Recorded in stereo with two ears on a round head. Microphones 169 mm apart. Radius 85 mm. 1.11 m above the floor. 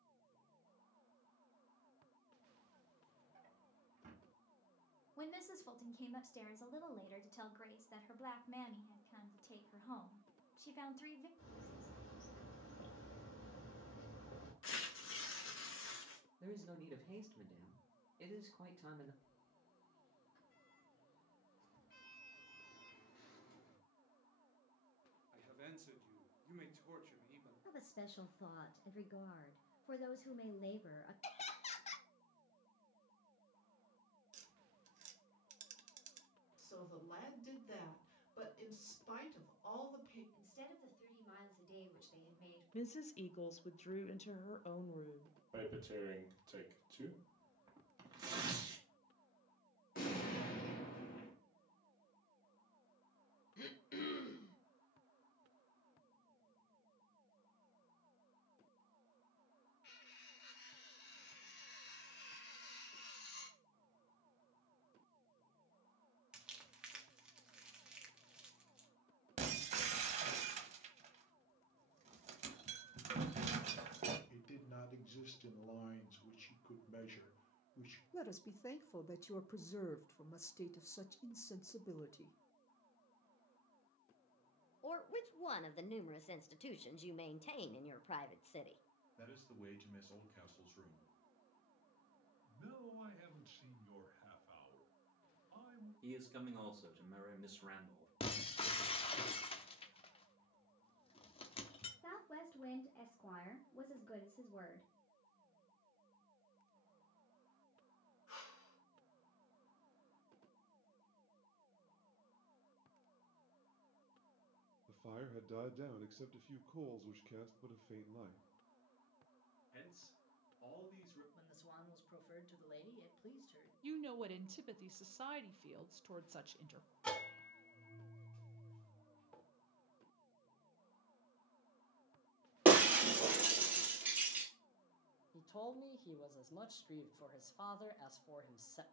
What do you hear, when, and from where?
3.4 s a drawer: 35° right (ahead or behind), 1.3 m
5.2 s a woman speaking: 15° left (ahead or behind), 1.1 m
11.4 s a bird: 75° left (ahead or behind), 1.6 m
14.6 s tearing paper: 75° left (ahead or behind), 1.3 m
16.4 s a man speaking: 10° right (ahead or behind), 1.7 m
19.2 s a sliding door: 50° left (ahead or behind), 2 m
25.3 s a man speaking: 50° right (ahead or behind), 1.4 m
27.6 s a woman speaking: 55° left (ahead or behind), 0.5 m
31.2 s laughter: 35° left (ahead or behind), 0.5 m
34.3 s tapping: 40° right (ahead or behind), 0.9 m
36.6 s a woman speaking: 40° left (ahead or behind), 3 m
40.3 s a woman speaking: 45° left (ahead or behind), 3 m
42.7 s a woman speaking: 35° left (ahead or behind), 0.7 m
45.5 s tearing paper: 20° right (ahead or behind), 1.6 m
50.0 s an explosion: 50° left (ahead or behind), 2.5 m
53.6 s throat clearing: 50° left (ahead or behind), 1.2 m
59.8 s cutlery clinking: 55° left (ahead or behind), 1.3 m
66.3 s crumpling: 5° right (ahead or behind), 1.6 m
69.4 s breaking glass: 35° right (ahead or behind), 1.1 m
74.3 s a man speaking: 40° left (ahead or behind), 1.6 m
78.1 s a woman speaking: 15° left (ahead or behind), 0.6 m
84.8 s a woman speaking: 35° left (ahead or behind), 0.6 m
89.2 s a man speaking: 10° left (ahead or behind), 2 m
92.5 s a man speaking: 75° right (ahead or behind), 1.4 m
96.0 s a man speaking: 15° right (ahead or behind), 1.6 m
98.2 s breaking glass: 30° left (ahead or behind), 0.7 m
102.0 s a woman speaking: 10° left (ahead or behind), 1.0 m
108.3 s breathing: 80° left, 1.5 m
114.9 s a man speaking: 35° right (ahead or behind), 0.6 m
119.7 s a man speaking: 50° left (ahead or behind), 1.8 m
121.3 s a man speaking: 65° left (ahead or behind), 1.4 m
123.8 s a woman speaking: 30° right (ahead or behind), 0.6 m
127.0 s a bell: 5° left (ahead or behind), 0.9 m
132.7 s breaking glass: 10° right (ahead or behind), 1.9 m
135.3 s a man speaking: 20° left (ahead or behind), 0.8 m